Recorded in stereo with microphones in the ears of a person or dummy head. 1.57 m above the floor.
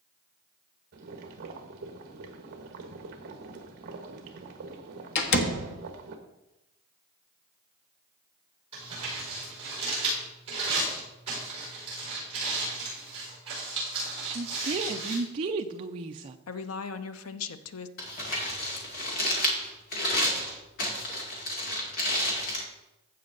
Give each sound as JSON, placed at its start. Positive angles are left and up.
{"t": 0.9, "sound": "boiling", "side_deg": -50, "distance_m": 1.3}
{"t": 5.2, "sound": "a door slam", "side_deg": 60, "distance_m": 1.3}
{"t": 8.7, "sound": "crumpling", "side_deg": -30, "distance_m": 5.5}
{"t": 14.2, "sound": "a woman speaking", "side_deg": -35, "distance_m": 0.6}
{"t": 16.5, "sound": "a woman speaking", "side_deg": 85, "distance_m": 0.7}
{"t": 18.0, "sound": "crumpling", "side_deg": 55, "distance_m": 2.0}